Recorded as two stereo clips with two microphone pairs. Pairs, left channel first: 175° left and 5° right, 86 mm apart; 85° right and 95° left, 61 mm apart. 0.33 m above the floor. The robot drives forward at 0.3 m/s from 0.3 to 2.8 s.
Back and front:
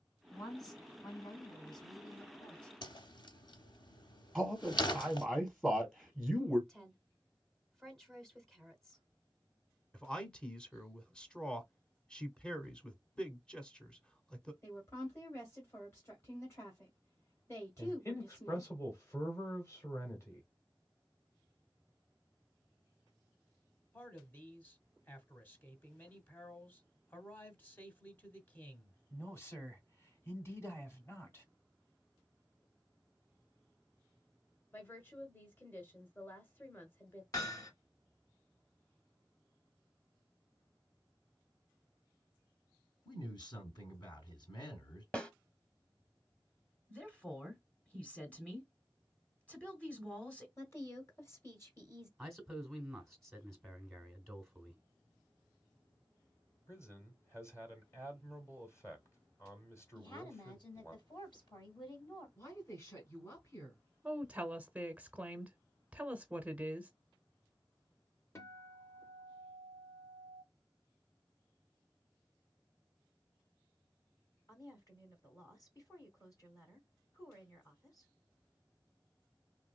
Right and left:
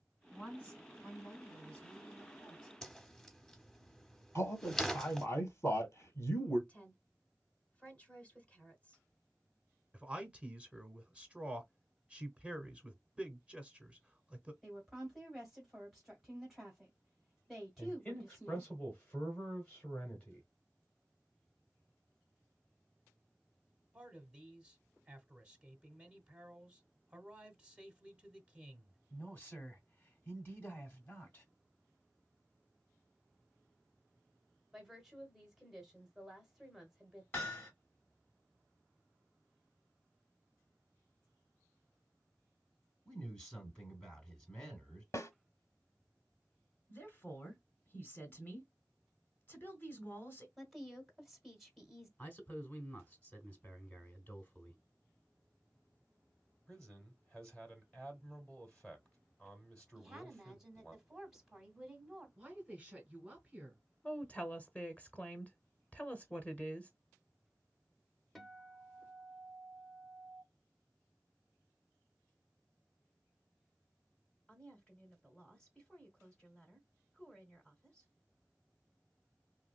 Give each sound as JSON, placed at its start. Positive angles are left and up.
{"t": 0.3, "sound": "a woman speaking", "azimuth_deg": -150, "distance_m": 2.5}
{"t": 2.8, "sound": "a whoosh", "azimuth_deg": -165, "distance_m": 0.7}
{"t": 4.3, "sound": "a man speaking", "azimuth_deg": -105, "distance_m": 1.9}
{"t": 6.7, "sound": "a woman speaking", "azimuth_deg": -110, "distance_m": 0.9}
{"t": 9.9, "sound": "a man speaking", "azimuth_deg": 120, "distance_m": 0.9}
{"t": 14.6, "sound": "a woman speaking", "azimuth_deg": 180, "distance_m": 1.7}
{"t": 17.8, "sound": "a man speaking", "azimuth_deg": -150, "distance_m": 1.4}
{"t": 23.9, "sound": "a man speaking", "azimuth_deg": 145, "distance_m": 0.9}
{"t": 29.1, "sound": "a man speaking", "azimuth_deg": -130, "distance_m": 1.3}
{"t": 34.7, "sound": "a woman speaking", "azimuth_deg": 170, "distance_m": 1.0}
{"t": 37.3, "sound": "hammering", "azimuth_deg": -145, "distance_m": 2.5}
{"t": 43.0, "sound": "a woman speaking", "azimuth_deg": -155, "distance_m": 3.0}
{"t": 45.1, "sound": "a snare drum", "azimuth_deg": -110, "distance_m": 0.8}
{"t": 46.9, "sound": "a woman speaking", "azimuth_deg": -120, "distance_m": 1.5}
{"t": 50.6, "sound": "a woman speaking", "azimuth_deg": 175, "distance_m": 1.2}
{"t": 52.2, "sound": "a man speaking", "azimuth_deg": -100, "distance_m": 1.0}
{"t": 56.7, "sound": "a man speaking", "azimuth_deg": -160, "distance_m": 1.4}
{"t": 60.0, "sound": "a woman speaking", "azimuth_deg": 175, "distance_m": 1.6}
{"t": 62.4, "sound": "a woman speaking", "azimuth_deg": 150, "distance_m": 1.6}
{"t": 64.0, "sound": "a woman speaking", "azimuth_deg": -60, "distance_m": 0.9}
{"t": 68.3, "sound": "a guitar", "azimuth_deg": -175, "distance_m": 0.8}
{"t": 74.5, "sound": "a woman speaking", "azimuth_deg": -160, "distance_m": 1.6}